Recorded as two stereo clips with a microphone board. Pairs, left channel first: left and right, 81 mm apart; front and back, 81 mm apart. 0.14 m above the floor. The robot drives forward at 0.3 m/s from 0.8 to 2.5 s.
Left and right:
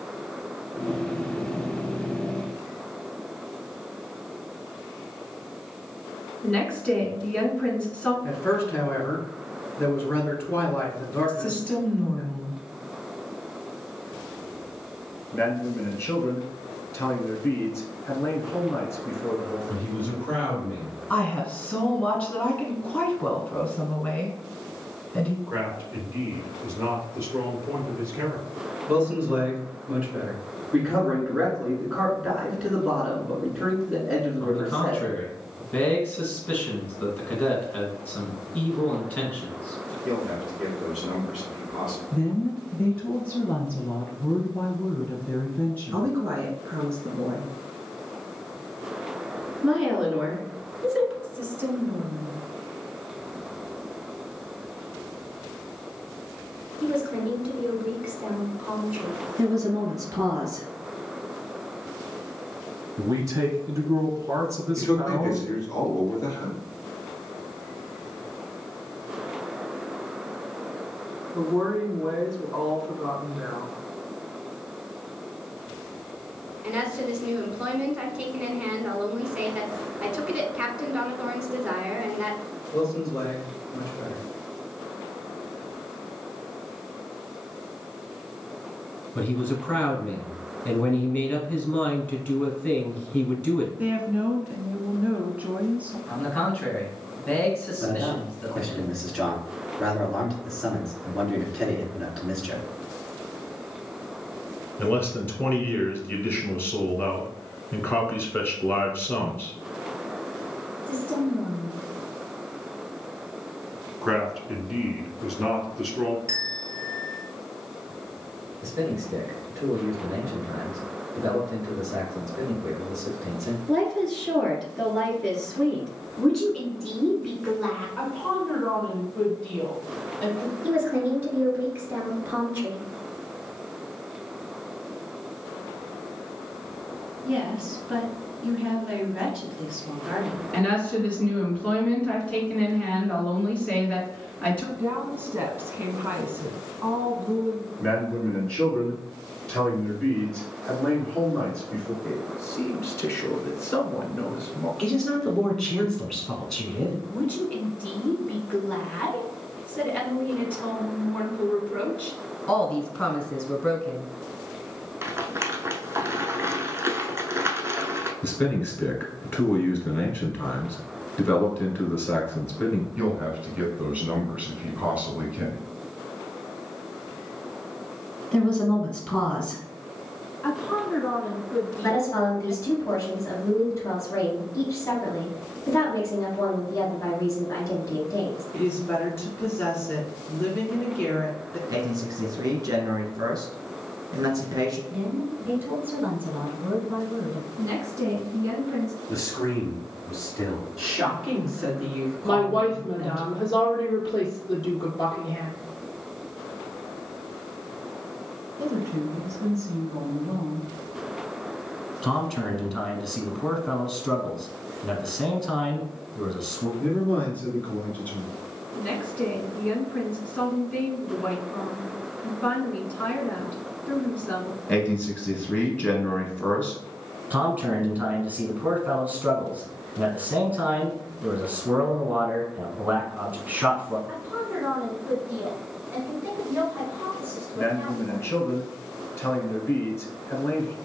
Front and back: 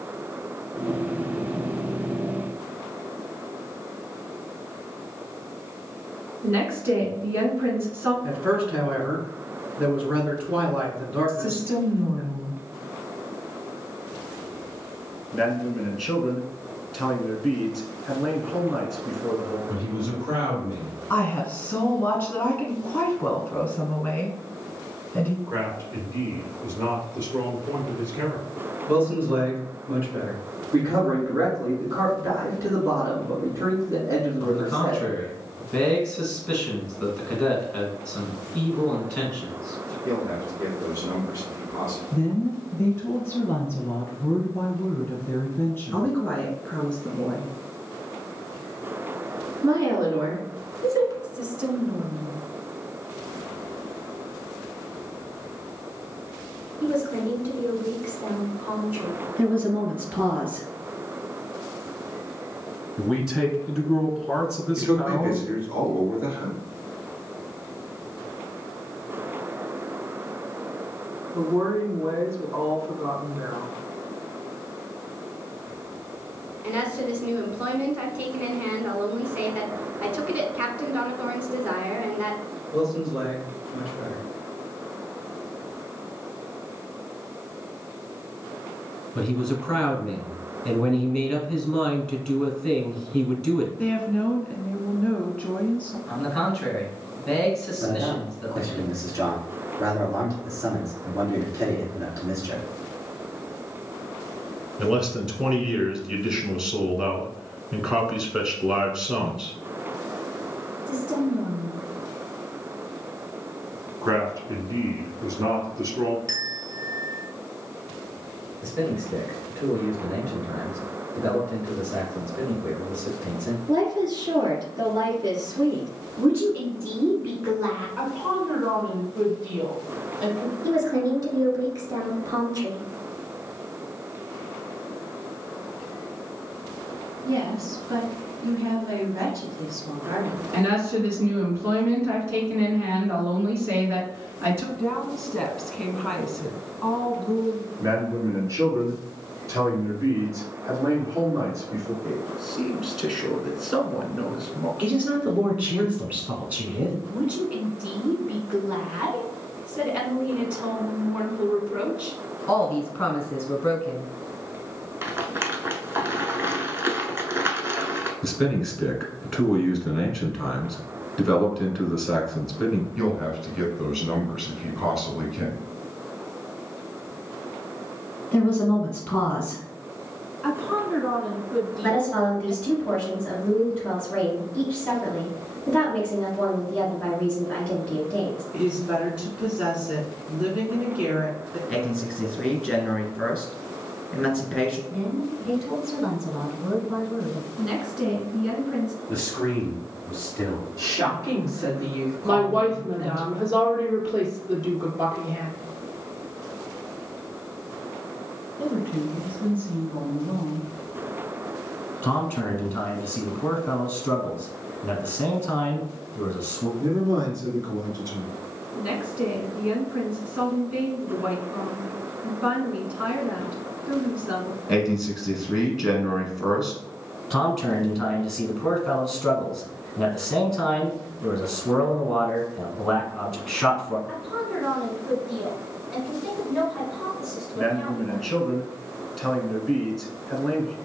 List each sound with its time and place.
6.4 s a woman speaking: 155° left, 1.4 m
8.2 s a man speaking: 125° left, 1.4 m
11.3 s a woman speaking: 155° left, 1.4 m
15.3 s a man speaking: 95° left, 1.3 m
19.7 s a man speaking: 140° left, 1.9 m
21.1 s a woman speaking: 40° left, 1.2 m
25.5 s a man speaking: 140° right, 2 m
28.9 s a man speaking: 145° right, 1.8 m
30.7 s a man speaking: 170° right, 1.9 m
34.4 s a man speaking: 60° left, 1.7 m
40.0 s a man speaking: 170° right, 1.6 m
42.1 s a woman speaking: 40° left, 1.4 m
45.9 s a woman speaking: 90° right, 1.6 m
49.6 s a woman speaking: 170° right, 1.8 m
51.2 s a woman speaking: 125° right, 1.1 m
56.8 s a woman speaking: 155° right, 1.3 m
59.4 s a woman speaking: 115° right, 2.0 m
63.0 s a man speaking: 100° right, 1.7 m
64.8 s a man speaking: 120° left, 1.7 m
71.3 s a woman speaking: 175° right, 1.5 m
76.6 s a woman speaking: 150° right, 1.1 m
82.7 s a man speaking: 100° left, 2 m
89.2 s a man speaking: 70° left, 1.1 m
93.8 s a woman speaking: 50° right, 1.1 m
96.1 s a man speaking: 70° left, 1.8 m
97.8 s a man speaking: 175° left, 2.0 m
104.8 s a man speaking: 105° left, 1.1 m
110.9 s a woman speaking: 140° left, 1.5 m
114.0 s a man speaking: 175° right, 1.3 m
116.3 s a bell: 140° right, 1.0 m
118.6 s a man speaking: 130° right, 2 m
123.7 s a woman speaking: straight behind, 1.8 m
126.2 s a woman speaking: 175° left, 1.2 m
128.0 s a woman speaking: 135° left, 1.6 m
130.6 s a woman speaking: 150° right, 1.8 m
137.2 s a woman speaking: 165° right, 1.7 m
140.5 s a woman speaking: 155° left, 1.8 m
144.8 s a woman speaking: 80° right, 1.1 m
147.8 s a man speaking: 170° left, 1.9 m
152.0 s a man speaking: 95° left, 1.3 m
154.8 s a woman speaking: 165° left, 1.0 m
157.1 s a woman speaking: 130° left, 1.5 m
162.5 s a woman speaking: 40° left, 1.2 m
165.0 s a rattle: 130° right, 0.6 m
168.2 s a man speaking: 80° left, 1.2 m
173.0 s a man speaking: 100° right, 1.0 m
178.3 s a woman speaking: 50° left, 1.5 m
180.4 s a woman speaking: 80° left, 1.2 m
181.8 s a woman speaking: 70° left, 2.0 m
188.5 s a woman speaking: 120° left, 1.7 m
191.7 s a man speaking: 100° right, 1.7 m
194.9 s a woman speaking: 110° right, 1.3 m
197.6 s a woman speaking: 100° right, 1.7 m
199.1 s a man speaking: 65° left, 2.0 m
200.8 s a woman speaking: 170° right, 2 m
202.2 s a woman speaking: 110° left, 2 m
208.6 s a woman speaking: 125° right, 2.0 m
212.0 s a man speaking: 20° left, 1.0 m
216.8 s a man speaking: 155° left, 1.7 m
218.8 s a woman speaking: 130° left, 1.1 m
224.7 s a man speaking: 100° left, 1.4 m
227.3 s a man speaking: 80° right, 1.3 m
234.1 s a woman speaking: 100° right, 1.4 m
237.6 s a man speaking: 85° left, 1.2 m